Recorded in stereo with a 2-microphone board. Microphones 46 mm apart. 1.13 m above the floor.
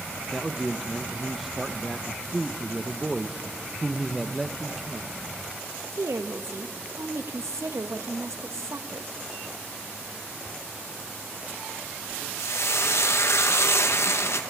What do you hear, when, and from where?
0.3 s a man speaking: centre (ahead or behind), 0.8 m
5.9 s a woman speaking: 80° right, 1.2 m
12.4 s frying: 70° left (ahead or behind), 1.0 m